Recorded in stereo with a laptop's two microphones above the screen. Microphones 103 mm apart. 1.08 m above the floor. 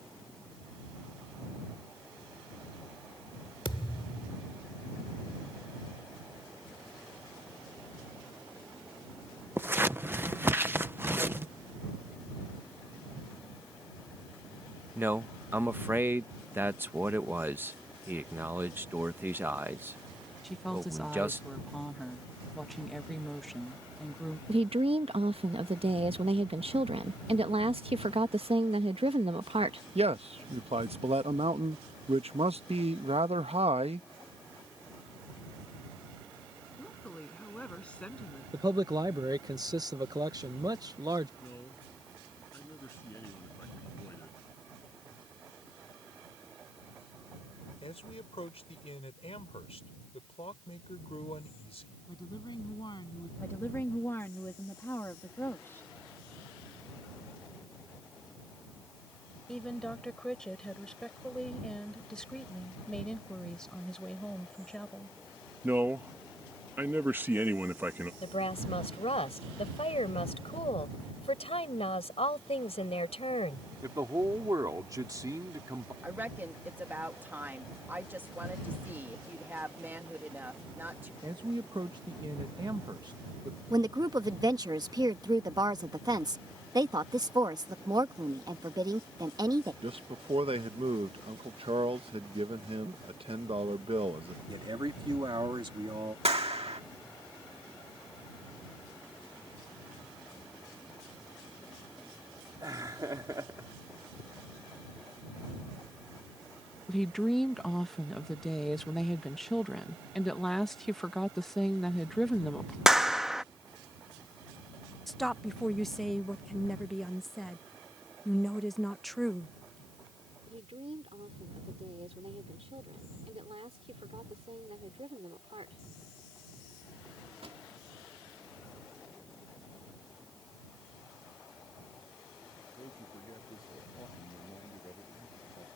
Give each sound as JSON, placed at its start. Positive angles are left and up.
{"t": 3.6, "sound": "a thud", "side_deg": 55}
{"t": 9.6, "sound": "scissors", "side_deg": -20}
{"t": 14.9, "sound": "a man speaking", "side_deg": -20}
{"t": 20.4, "sound": "a woman speaking", "side_deg": 0}
{"t": 24.5, "sound": "a woman speaking", "side_deg": -70}
{"t": 29.9, "sound": "a man speaking", "side_deg": -85}
{"t": 36.8, "sound": "a woman speaking", "side_deg": 10}
{"t": 38.5, "sound": "a man speaking", "side_deg": -40}
{"t": 41.4, "sound": "a man speaking", "side_deg": 25}
{"t": 47.8, "sound": "a man speaking", "side_deg": 80}
{"t": 52.1, "sound": "a woman speaking", "side_deg": 50}
{"t": 53.4, "sound": "a woman speaking", "side_deg": 25}
{"t": 59.5, "sound": "a woman speaking", "side_deg": 5}
{"t": 65.6, "sound": "a man speaking", "side_deg": -20}
{"t": 68.2, "sound": "a woman speaking", "side_deg": 85}
{"t": 73.8, "sound": "a man speaking", "side_deg": -35}
{"t": 76.0, "sound": "a woman speaking", "side_deg": -20}
{"t": 81.2, "sound": "a man speaking", "side_deg": -45}
{"t": 83.7, "sound": "a woman speaking", "side_deg": -40}
{"t": 89.8, "sound": "a man speaking", "side_deg": -65}
{"t": 94.5, "sound": "a man speaking", "side_deg": -55}
{"t": 96.2, "sound": "a clap", "side_deg": -85}
{"t": 102.6, "sound": "laughter", "side_deg": -40}
{"t": 106.9, "sound": "a woman speaking", "side_deg": 5}
{"t": 112.9, "sound": "a clap", "side_deg": -5}
{"t": 115.1, "sound": "a woman speaking", "side_deg": 5}
{"t": 120.5, "sound": "a woman speaking", "side_deg": -80}
{"t": 127.4, "sound": "a pop", "side_deg": -70}
{"t": 132.8, "sound": "a man speaking", "side_deg": 35}